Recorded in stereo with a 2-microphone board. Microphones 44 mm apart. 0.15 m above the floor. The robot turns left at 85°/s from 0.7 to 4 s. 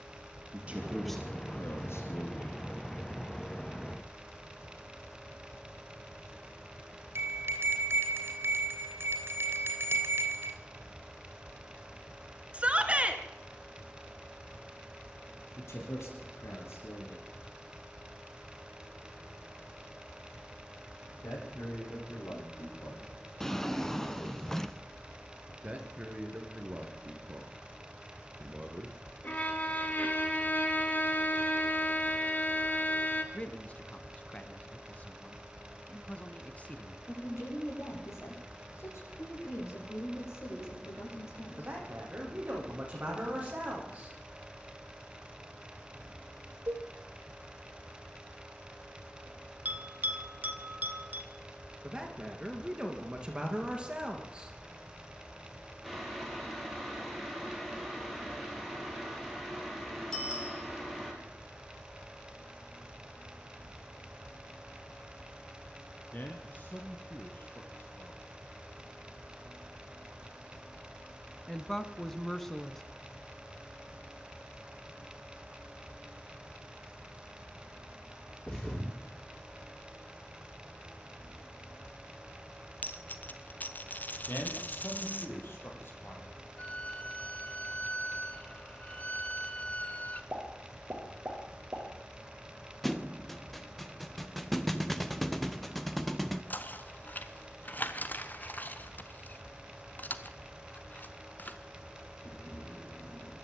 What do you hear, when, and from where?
0.5 s a man speaking: 150° right, 4 m; by 2.6 s 50° left, 4 m
7.2 s a bell: 60° right (ahead or behind), 3 m
12.5 s a shout: 30° right (ahead or behind), 2.5 m
15.6 s a man speaking: 70° left (ahead or behind), 5 m
21.1 s a man speaking: 80° left, 9 m
23.4 s a drawer: 10° left (ahead or behind), 0.7 m
25.5 s a man speaking: 25° right (ahead or behind), 3 m
29.2 s a violin: 35° left (ahead or behind), 2.5 m
33.3 s a man speaking: 30° left (ahead or behind), 1.6 m
37.1 s a woman speaking: 75° left (ahead or behind), 9 m
41.6 s a man speaking: 25° right (ahead or behind), 8 m
46.7 s a cowbell: 55° right (ahead or behind), 2 m
49.6 s a bell: 35° right (ahead or behind), 2 m
51.8 s a man speaking: 20° right (ahead or behind), 2.5 m
55.8 s boiling: 5° left (ahead or behind), 5 m
60.1 s a bicycle bell: 10° left (ahead or behind), 3.5 m
66.1 s a man speaking: 45° left (ahead or behind), 1.9 m
71.5 s a woman speaking: 5° left (ahead or behind), 1.3 m
78.5 s a thud: 25° left (ahead or behind), 7 m
82.8 s a dropped coin: 40° left (ahead or behind), 1.0 m
84.3 s a man speaking: 55° left (ahead or behind), 5 m
86.6 s a violin: 30° left (ahead or behind), 1.7 m
90.3 s a pop: 25° right (ahead or behind), 7.5 m
92.8 s a thud: centre (ahead or behind), 1.2 m
96.5 s knocking: 40° left (ahead or behind), 1.2 m
102.2 s breathing: 60° left (ahead or behind), 4.5 m